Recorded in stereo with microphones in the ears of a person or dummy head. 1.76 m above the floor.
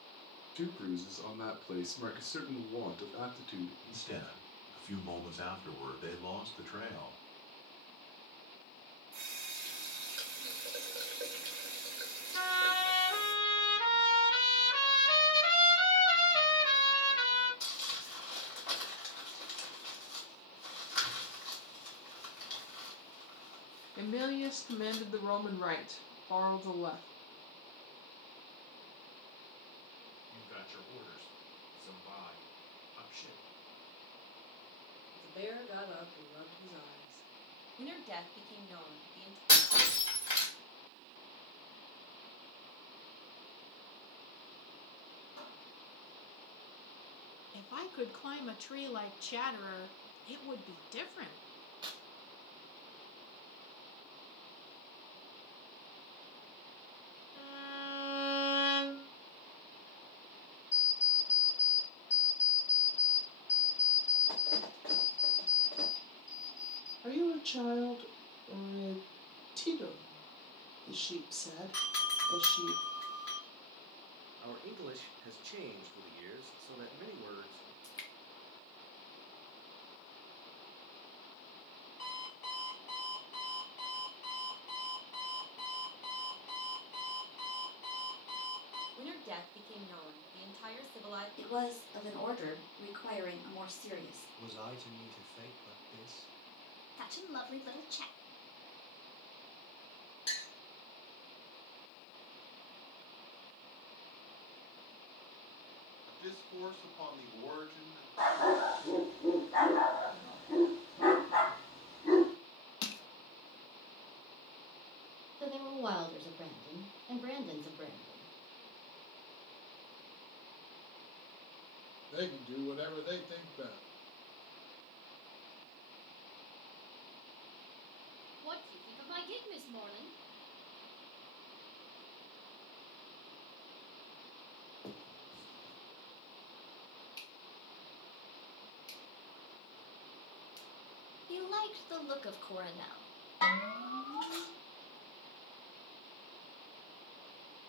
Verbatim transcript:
Two bruises on that place mark a certain want of aptitude. Instead, a few moments afterward, they lost the trail. Emilius commanded the Roman right, Varl the left. You got your orders, so bye. Up ship. The bear got up and rubbed his eyes. When their death became known, the entire... If I could climb a tree like Chatterer, it would be different. Are you a child or a Tito? The sheep said, as she... Our English has changed with the years, so that many words... When her death became known, the entire civilized... It was of an order requiring a more serious... Was I to meet a fate like this? Such a lovely little chap. A discourse upon the origin. So there were Wilders of Brandon and Brandons of Brandon. They can do whatever they think best. What do you think of my gig, Miss Moreland? You liked the look of Coronel.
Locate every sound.
0.6 s a man speaking: 55° left (ahead or behind), 1.1 m
3.8 s a man speaking: 50° left (ahead or behind), 2.5 m
9.1 s a running tap: 45° right (ahead or behind), 1.0 m
12.3 s a trumpet: 30° left (ahead or behind), 1.1 m
17.6 s crumpling: 60° left (ahead or behind), 3 m
24.0 s a woman speaking: 80° left, 0.5 m
30.3 s a man speaking: 75° left (ahead or behind), 1.8 m
35.1 s a woman speaking: 60° left (ahead or behind), 2 m
37.8 s a woman speaking: 5° left (ahead or behind), 1.3 m
39.5 s breaking glass: 35° left (ahead or behind), 1.9 m
45.4 s a cupboard door: 70° left (ahead or behind), 1.8 m
47.5 s a woman speaking: 75° left (ahead or behind), 0.5 m
51.8 s tearing paper: 25° right (ahead or behind), 0.5 m
57.4 s a violin: 70° left (ahead or behind), 3 m
60.7 s an alarm clock: 65° left (ahead or behind), 2 m
67.0 s a woman speaking: 5° left (ahead or behind), 1.2 m
71.7 s a doorbell: 75° left (ahead or behind), 2 m
74.4 s a man speaking: 50° right (ahead or behind), 0.6 m
77.8 s dripping: 25° left (ahead or behind), 0.9 m
82.0 s an alarm clock: 50° left (ahead or behind), 1.6 m
89.0 s a woman speaking: 5° right (ahead or behind), 1.1 m
91.4 s a woman speaking: 50° left (ahead or behind), 0.8 m
94.4 s a man speaking: centre (ahead or behind), 1.1 m
97.0 s a woman speaking: 60° left (ahead or behind), 1.0 m
100.3 s a clink: 35° left (ahead or behind), 1.2 m
106.1 s a man speaking: 55° left (ahead or behind), 2 m
108.2 s a dog barking: 25° left (ahead or behind), 1.6 m
112.8 s crushing: 65° left (ahead or behind), 0.5 m
115.4 s a woman speaking: 5° right (ahead or behind), 1.2 m
122.1 s a man speaking: 40° left (ahead or behind), 1.0 m
128.4 s a woman speaking: 35° right (ahead or behind), 0.5 m
134.8 s a finger snap: 30° left (ahead or behind), 1.1 m
141.3 s a woman speaking: 65° left (ahead or behind), 0.8 m
143.4 s a bell: 40° left (ahead or behind), 2 m